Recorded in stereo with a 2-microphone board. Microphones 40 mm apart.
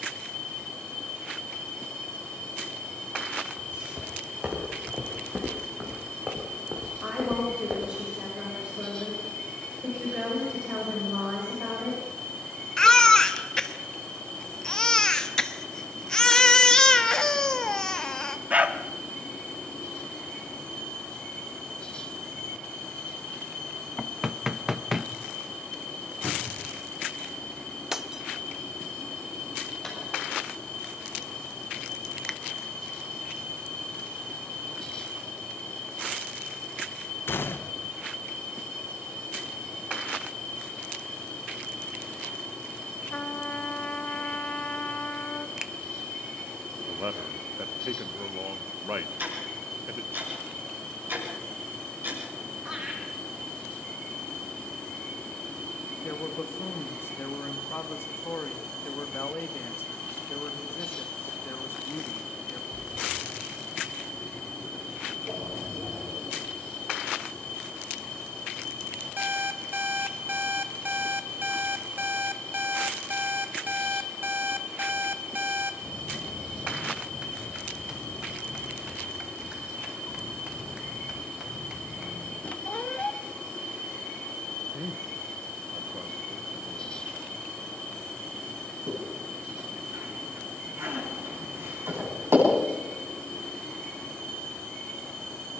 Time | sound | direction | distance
3.6 | footsteps | 35° right (ahead or behind) | 5.5 m
7.0 | a woman speaking | 25° right (ahead or behind) | 7.5 m
12.8 | a baby crying | 20° left (ahead or behind) | 1.3 m
18.5 | a dog barking | 35° right (ahead or behind) | 1.2 m
24.0 | knocking | 10° right (ahead or behind) | 0.7 m
26.2 | a cupboard door | 75° right (ahead or behind) | 2 m
27.9 | breaking glass | 10° right (ahead or behind) | 0.9 m
29.8 | a clap | 10° left (ahead or behind) | 6.5 m
32.2 | a finger snap | 15° left (ahead or behind) | 0.8 m
37.3 | a gunshot | 65° left (ahead or behind) | 1.0 m
43.1 | a trumpet | 35° left (ahead or behind) | 1.3 m
45.6 | a finger snap | 15° right (ahead or behind) | 1.0 m
46.9 | a man speaking | 75° right (ahead or behind) | 0.9 m
49.2 | ticking | 55° right (ahead or behind) | 6.5 m
52.6 | laughter | 25° right (ahead or behind) | 2.5 m
56.0 | a man speaking | 70° left (ahead or behind) | 1.8 m
62.7 | a splash | 35° right (ahead or behind) | 6 m
69.2 | an alarm clock | 50° right (ahead or behind) | 1.0 m
75.8 | a bell | 20° right (ahead or behind) | 4 m
82.4 | a squeak | 35° left (ahead or behind) | 0.9 m
84.7 | a man speaking | 80° right | 1.5 m
88.9 | a zipper | 90° right | 10 m